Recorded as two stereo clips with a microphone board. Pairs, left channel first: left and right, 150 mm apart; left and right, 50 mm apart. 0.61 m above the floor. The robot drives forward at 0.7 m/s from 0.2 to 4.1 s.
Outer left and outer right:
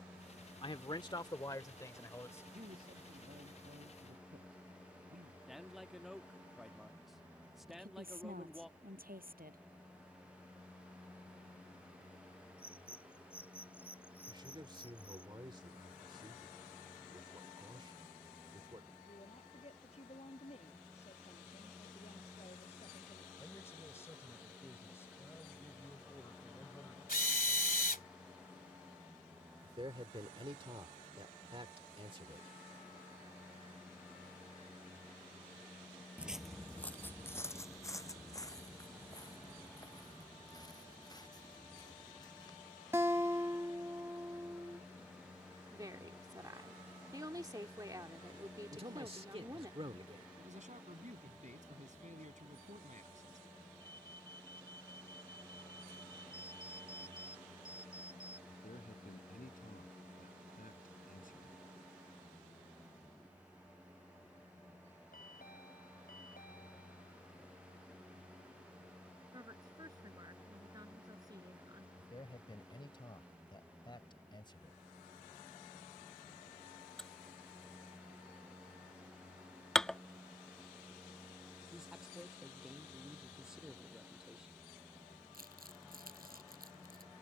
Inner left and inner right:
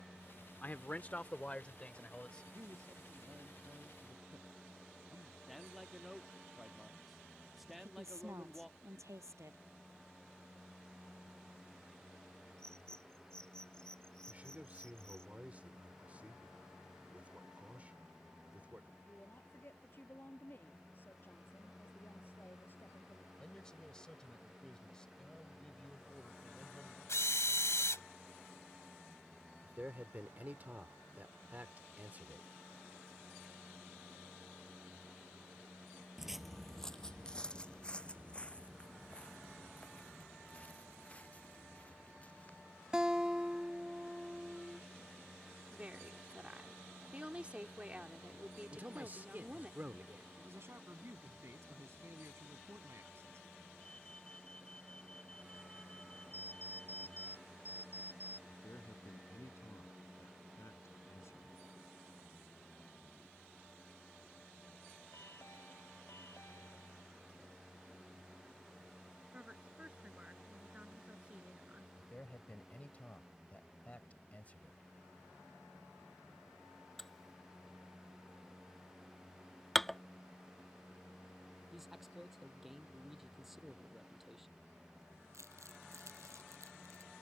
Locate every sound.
0.6 s a man speaking: 40° left (ahead or behind); by 2.4 s 20° left (ahead or behind)
2.5 s a man speaking: 70° right (ahead or behind); by 5.4 s 75° right (ahead or behind)
5.5 s a man speaking: centre (ahead or behind)
7.7 s a woman speaking: 75° right (ahead or behind)
12.6 s a bird: 15° left (ahead or behind)
14.3 s a man speaking: 30° right (ahead or behind)
19.1 s a woman speaking: 45° left (ahead or behind)
23.4 s a man speaking: 15° left (ahead or behind)
27.1 s a drill: 70° left (ahead or behind)
29.6 s a man speaking: 35° right (ahead or behind)
36.2 s footsteps: 10° right (ahead or behind); by 42.6 s 30° left (ahead or behind)
42.9 s a guitar: 15° right (ahead or behind)
45.7 s a woman speaking: 25° right (ahead or behind)
48.7 s a man speaking: 40° right (ahead or behind)
50.4 s a man speaking: 55° right (ahead or behind)
53.8 s an alarm: 15° left (ahead or behind)
56.3 s an alarm clock: 50° left (ahead or behind)
58.5 s a man speaking: 65° left (ahead or behind)
65.1 s a chime: 70° left (ahead or behind)
69.3 s a woman speaking: 25° right (ahead or behind)
72.0 s a man speaking: 30° left (ahead or behind)
77.0 s dishes clattering: 5° left (ahead or behind)
81.7 s a man speaking: 5° right (ahead or behind)
85.3 s crumpling: 75° right (ahead or behind)